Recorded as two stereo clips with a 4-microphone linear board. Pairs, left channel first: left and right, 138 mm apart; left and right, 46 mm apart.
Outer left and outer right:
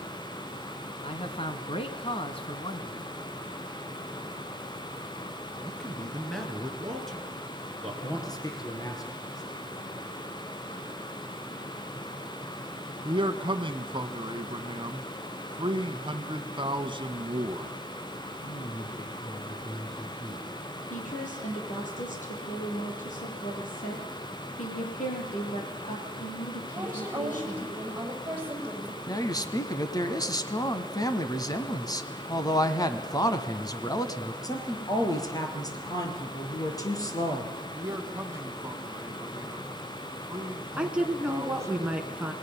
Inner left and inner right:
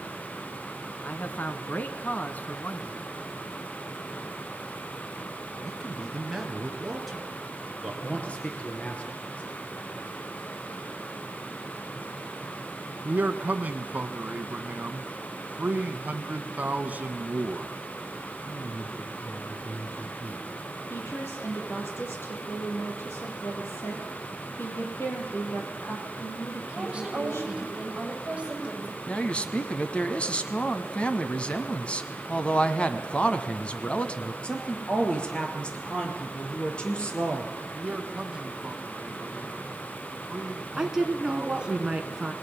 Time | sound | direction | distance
1.0 | a man speaking | 40° left (ahead or behind) | 1.4 m
5.6 | a man speaking | 5° left (ahead or behind) | 2.5 m
8.0 | a man speaking | 25° left (ahead or behind) | 3.5 m
13.1 | a man speaking | 35° right (ahead or behind) | 1.3 m
18.4 | a man speaking | 55° left (ahead or behind) | 3 m
20.9 | a woman speaking | 65° left (ahead or behind) | 6 m
26.7 | a woman speaking | 20° right (ahead or behind) | 7.5 m
29.1 | a man speaking | 30° left (ahead or behind) | 1.3 m
34.4 | a woman speaking | 25° left (ahead or behind) | 3.5 m
37.7 | a man speaking | 20° right (ahead or behind) | 1.7 m
40.8 | a woman speaking | 10° right (ahead or behind) | 2 m